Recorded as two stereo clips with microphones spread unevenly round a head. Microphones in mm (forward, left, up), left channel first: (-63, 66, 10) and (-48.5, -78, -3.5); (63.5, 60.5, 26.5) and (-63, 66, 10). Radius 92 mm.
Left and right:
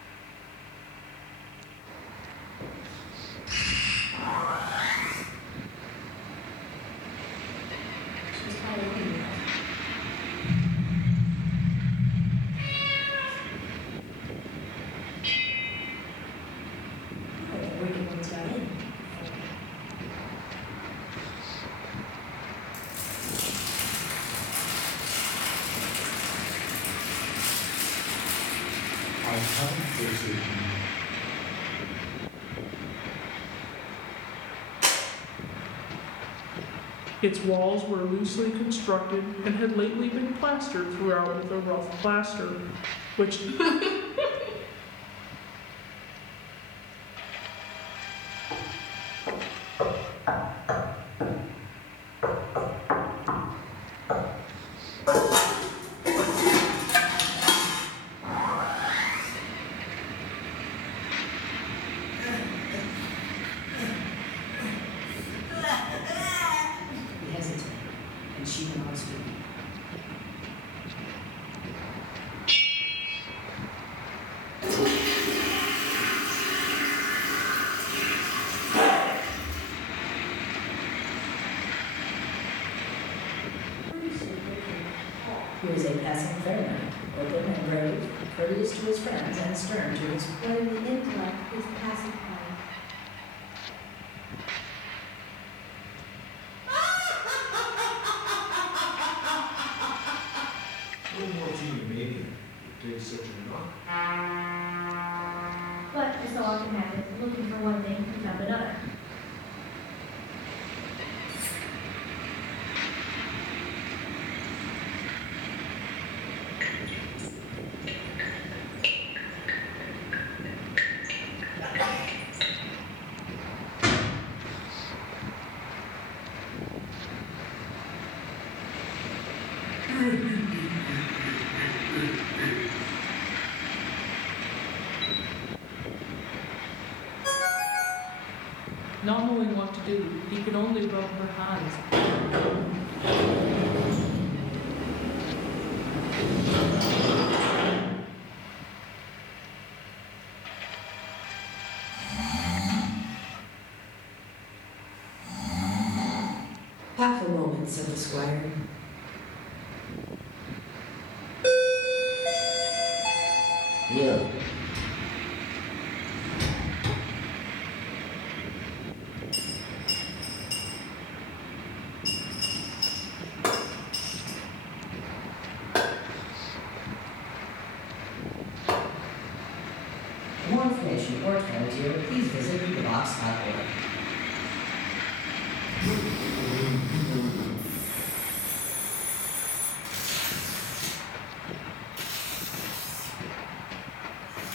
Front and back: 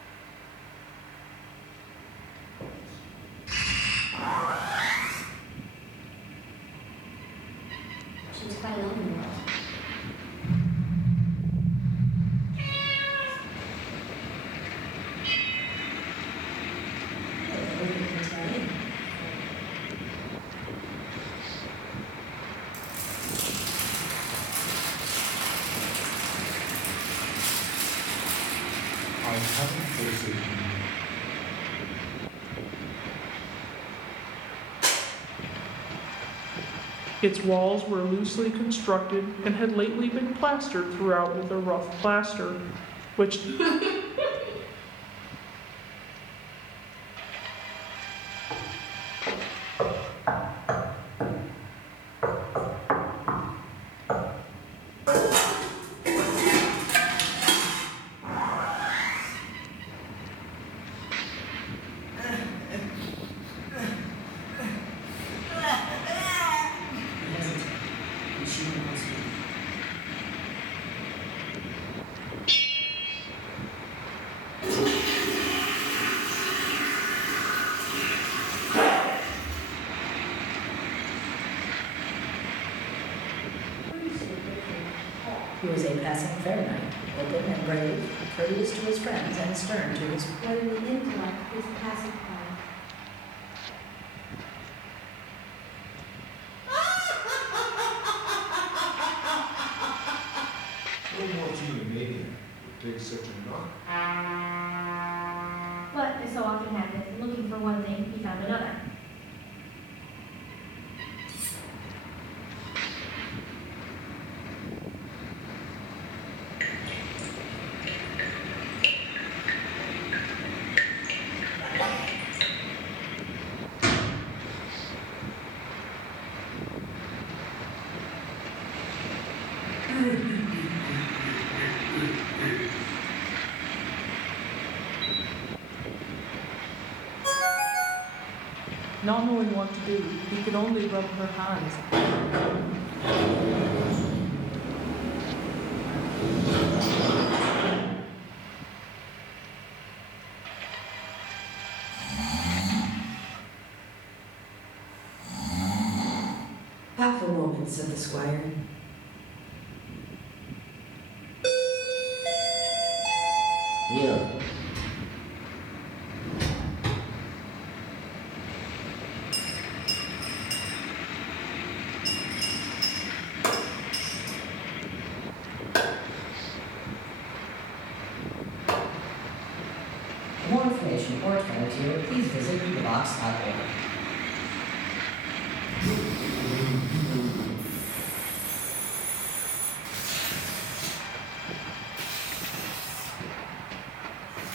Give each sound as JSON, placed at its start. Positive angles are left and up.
{"t": 2.6, "sound": "writing", "azimuth_deg": -60, "distance_m": 1.7}
{"t": 4.1, "sound": "a zipper", "azimuth_deg": 100, "distance_m": 0.5}
{"t": 8.3, "sound": "a woman speaking", "azimuth_deg": 75, "distance_m": 1.3}
{"t": 10.4, "sound": "an explosion", "azimuth_deg": 55, "distance_m": 1.5}
{"t": 12.5, "sound": "a cat meowing", "azimuth_deg": -55, "distance_m": 2.0}
{"t": 15.2, "sound": "a bell", "azimuth_deg": -100, "distance_m": 0.7}
{"t": 17.4, "sound": "a woman speaking", "azimuth_deg": 165, "distance_m": 0.9}
{"t": 22.7, "sound": "crumpling", "azimuth_deg": 125, "distance_m": 1.5}
{"t": 29.2, "sound": "a man speaking", "azimuth_deg": 110, "distance_m": 1.0}
{"t": 34.8, "sound": "a clap", "azimuth_deg": -115, "distance_m": 1.6}
{"t": 37.2, "sound": "a woman speaking", "azimuth_deg": 85, "distance_m": 0.5}
{"t": 43.5, "sound": "laughter", "azimuth_deg": 180, "distance_m": 0.8}
{"t": 48.5, "sound": "knocking", "azimuth_deg": 75, "distance_m": 1.0}
{"t": 55.1, "sound": "dishes clattering", "azimuth_deg": 160, "distance_m": 0.5}
{"t": 58.2, "sound": "a zipper", "azimuth_deg": -130, "distance_m": 0.6}
{"t": 62.2, "sound": "crying", "azimuth_deg": 80, "distance_m": 0.8}
{"t": 67.2, "sound": "a man speaking", "azimuth_deg": 180, "distance_m": 0.9}
{"t": 72.5, "sound": "a bell", "azimuth_deg": -35, "distance_m": 1.6}
{"t": 74.6, "sound": "a toilet flushing", "azimuth_deg": -60, "distance_m": 0.6}
{"t": 78.7, "sound": "a scream", "azimuth_deg": -85, "distance_m": 1.0}
{"t": 83.9, "sound": "a woman speaking", "azimuth_deg": -55, "distance_m": 2.0}
{"t": 85.6, "sound": "a man speaking", "azimuth_deg": 95, "distance_m": 1.0}
{"t": 90.4, "sound": "a woman speaking", "azimuth_deg": -40, "distance_m": 1.8}
{"t": 96.7, "sound": "laughter", "azimuth_deg": -70, "distance_m": 0.9}
{"t": 101.1, "sound": "a man speaking", "azimuth_deg": 60, "distance_m": 1.1}
{"t": 103.8, "sound": "a trumpet", "azimuth_deg": 55, "distance_m": 2.0}
{"t": 105.9, "sound": "a woman speaking", "azimuth_deg": -55, "distance_m": 1.7}
{"t": 111.3, "sound": "cutlery clinking", "azimuth_deg": 45, "distance_m": 1.7}
{"t": 116.6, "sound": "dripping", "azimuth_deg": 10, "distance_m": 0.7}
{"t": 121.6, "sound": "a sneeze", "azimuth_deg": -60, "distance_m": 0.7}
{"t": 123.8, "sound": "a gunshot", "azimuth_deg": 0, "distance_m": 1.0}
{"t": 129.9, "sound": "laughter", "azimuth_deg": -60, "distance_m": 1.1}
{"t": 135.0, "sound": "a camera shutter", "azimuth_deg": -125, "distance_m": 0.5}
{"t": 137.2, "sound": "a ringtone", "azimuth_deg": 45, "distance_m": 0.9}
{"t": 139.0, "sound": "a woman speaking", "azimuth_deg": 110, "distance_m": 0.6}
{"t": 141.9, "sound": "a sliding door", "azimuth_deg": -110, "distance_m": 1.2}
{"t": 151.9, "sound": "snoring", "azimuth_deg": 10, "distance_m": 0.5}
{"t": 157.0, "sound": "a woman speaking", "azimuth_deg": -115, "distance_m": 1.3}
{"t": 161.4, "sound": "a doorbell", "azimuth_deg": -115, "distance_m": 0.6}
{"t": 164.3, "sound": "a drawer", "azimuth_deg": -70, "distance_m": 1.6}
{"t": 169.3, "sound": "a dropped coin", "azimuth_deg": 25, "distance_m": 1.4}
{"t": 173.4, "sound": "chopping", "azimuth_deg": 0, "distance_m": 1.0}
{"t": 180.4, "sound": "a man speaking", "azimuth_deg": 50, "distance_m": 2.0}
{"t": 185.7, "sound": "a zipper", "azimuth_deg": 140, "distance_m": 1.0}
{"t": 187.6, "sound": "keys jangling", "azimuth_deg": -80, "distance_m": 1.0}
{"t": 189.8, "sound": "tearing paper", "azimuth_deg": -130, "distance_m": 0.9}